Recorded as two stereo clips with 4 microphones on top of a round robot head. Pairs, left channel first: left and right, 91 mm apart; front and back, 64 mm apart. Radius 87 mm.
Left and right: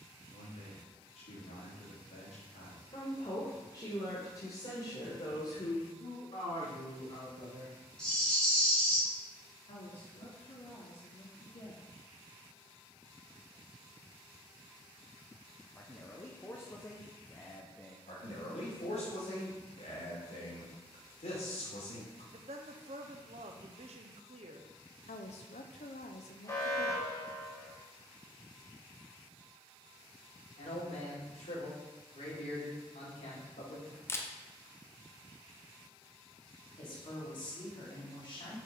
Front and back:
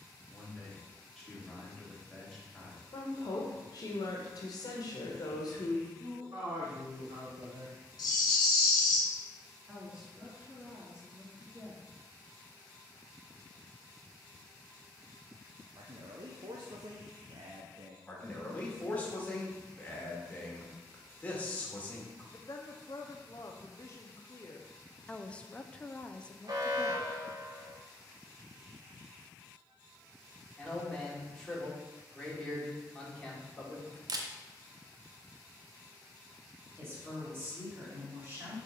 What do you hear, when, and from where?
0.3 s a man speaking: 90° left, 3 m
2.9 s a woman speaking: 40° left, 1.5 m
6.0 s a man speaking: 120° left, 2.5 m
8.0 s a rattle: 5° left, 1.4 m
9.7 s a woman speaking: 105° left, 3 m
15.8 s a man speaking: 155° left, 0.7 m
18.1 s a man speaking: 70° left, 2 m
22.3 s a woman speaking: 60° right, 0.6 m
25.1 s a woman speaking: 75° left, 0.6 m
26.5 s an alarm: 150° left, 2.0 m
30.6 s a man speaking: 85° left, 3 m
34.1 s a camera shutter: 155° left, 0.7 m
36.8 s a woman speaking: 125° left, 3.5 m